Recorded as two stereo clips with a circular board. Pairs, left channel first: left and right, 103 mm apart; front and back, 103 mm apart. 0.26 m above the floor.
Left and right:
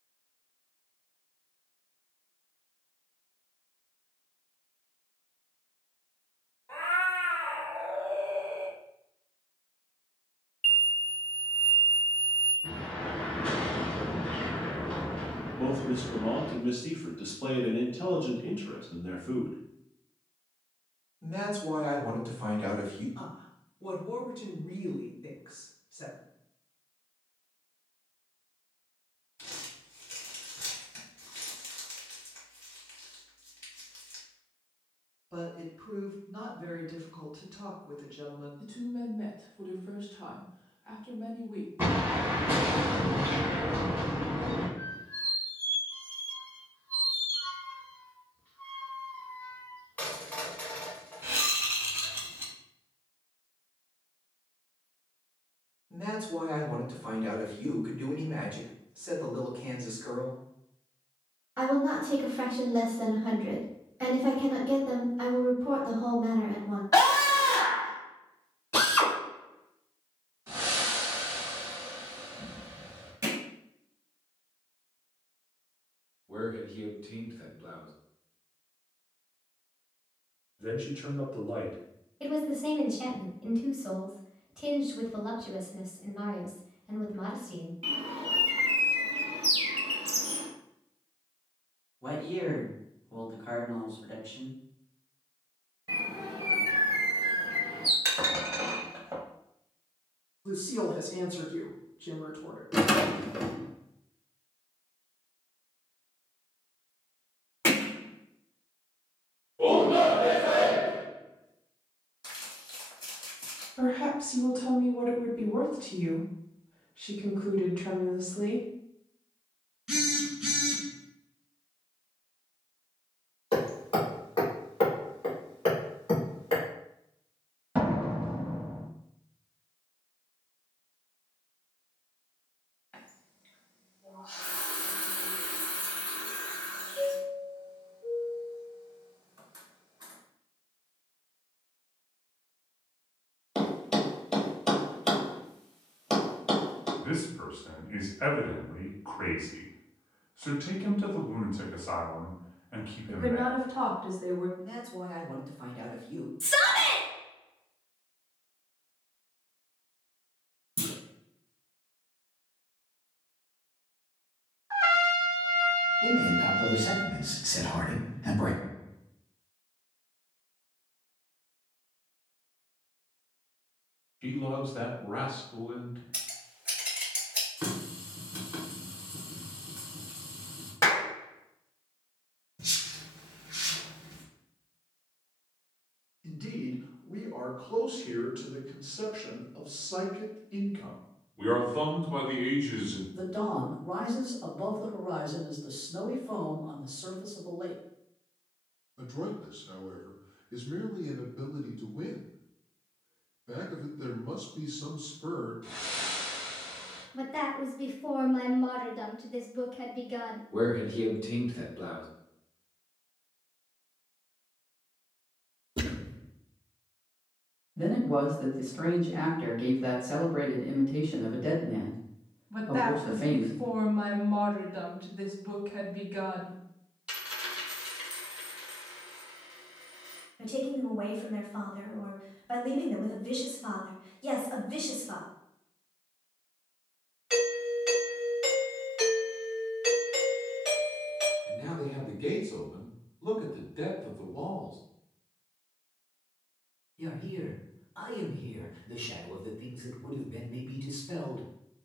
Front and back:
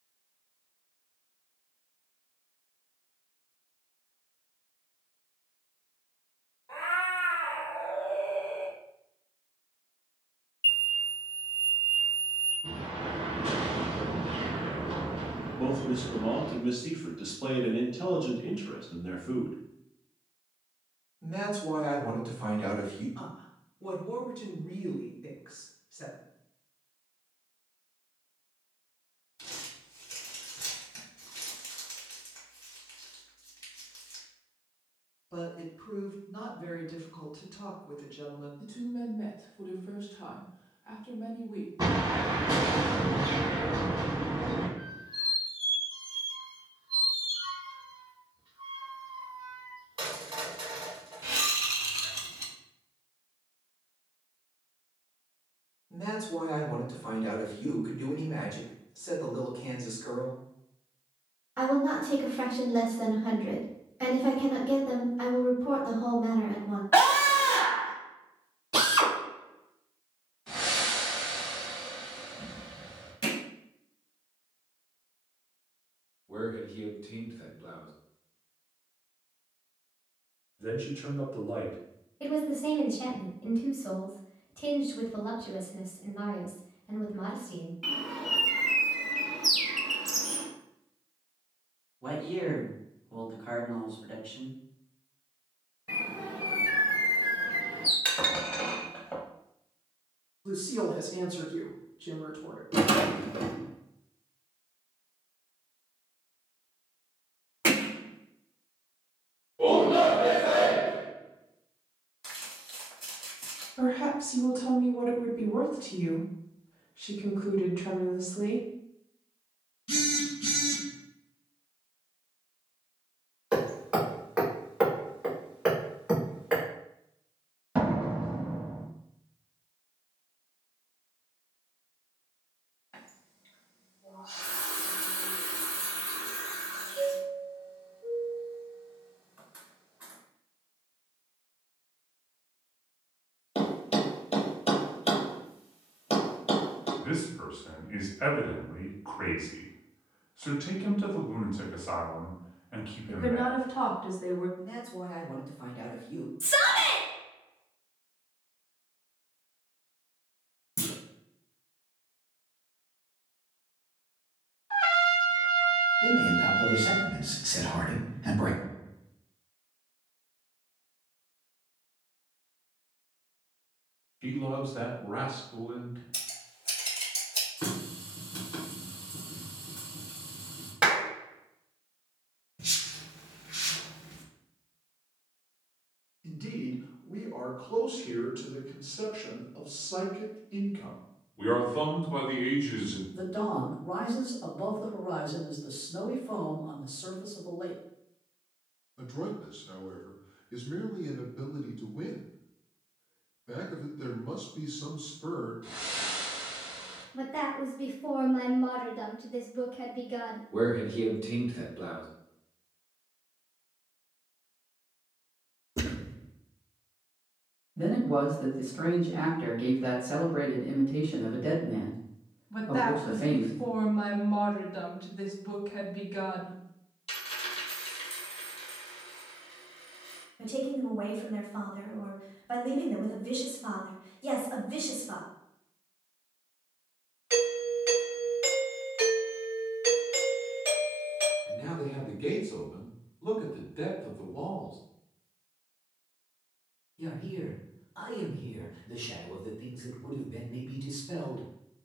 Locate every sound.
6.7 s a cat meowing: 35° left, 1.0 m; by 8.8 s 85° right, 1.0 m
10.6 s an explosion: 160° left, 1.0 m
12.6 s an explosion: 170° left, 0.6 m
15.6 s a man speaking: 110° left, 1.0 m
21.2 s a man speaking: 115° right, 1.2 m
23.1 s a woman speaking: 65° left, 1.3 m
29.4 s crumpling: 40° left, 1.3 m
35.3 s a woman speaking: 25° right, 1.7 m
38.6 s a woman speaking: 20° left, 1.2 m
41.8 s an explosion: 145° right, 1.2 m
44.8 s a squeak: 160° left, 1.1 m
51.2 s a whoosh: 140° right, 0.5 m
55.9 s a man speaking: 25° right, 1.2 m
61.6 s a woman speaking: 135° right, 1.0 m
66.9 s a scream: 55° left, 1.5 m
68.7 s a drill: 145° left, 1.1 m
70.5 s breathing: 85° right, 1.5 m
73.2 s hammering: 40° right, 1.3 m
76.3 s a man speaking: 145° right, 1.7 m
80.6 s a man speaking: 150° right, 1.0 m
82.2 s a woman speaking: 15° right, 1.1 m
87.8 s a bird: 90° right, 0.5 m
92.0 s a man speaking: 70° left, 1.4 m
95.9 s a bird: 125° right, 1.1 m
98.0 s dishes clattering: 60° right, 0.7 m
100.5 s a woman speaking: 150° left, 1.4 m
102.7 s a rattle: 175° right, 0.8 m
107.6 s hammering: 135° left, 1.4 m
109.6 s a shout: 115° right, 1.6 m
112.2 s crumpling: 90° left, 1.4 m
113.8 s a woman speaking: 30° left, 1.4 m
119.9 s a phone buzzing: 10° right, 1.0 m
123.5 s hammering: 100° left, 0.9 m
127.8 s a door slam: 130° right, 0.8 m
132.9 s a running tap: 25° left, 1.0 m
136.9 s a chime: 110° right, 1.1 m
143.6 s a thud: 5° left, 0.9 m
147.0 s a man speaking: 70° left, 1.1 m
153.1 s a woman speaking: 55° right, 1.3 m
154.6 s a man speaking: 20° left, 1.7 m
156.4 s a shout: 175° left, 1.0 m
160.8 s a clunk: 60° right, 0.6 m
164.7 s a trumpet: 30° right, 0.6 m
166.0 s a man speaking: 110° left, 1.7 m
174.2 s a man speaking: 150° left, 1.0 m
176.1 s scissors: 15° right, 0.9 m
177.6 s a running tap: 35° right, 1.2 m
180.8 s a clap: 115° left, 0.8 m
182.6 s a whoosh: 115° right, 1.3 m
186.2 s a man speaking: 150° right, 1.3 m
191.4 s a man speaking: 40° right, 1.4 m
193.1 s a man speaking: 25° right, 1.4 m
199.0 s a man speaking: 85° right, 1.2 m
205.6 s breathing: 145° left, 1.5 m
207.1 s a woman speaking: 5° left, 0.9 m
210.5 s a man speaking: 140° left, 1.7 m
215.8 s a thud: 120° right, 0.7 m
217.8 s a man speaking: 155° right, 1.0 m
222.5 s a woman speaking: 35° right, 1.8 m
227.1 s a dropped coin: 10° right, 0.8 m
230.4 s a woman speaking: 155° left, 1.1 m
237.3 s a doorbell: 165° right, 1.6 m
241.5 s a man speaking: 55° left, 1.2 m
247.0 s a man speaking: 35° left, 1.2 m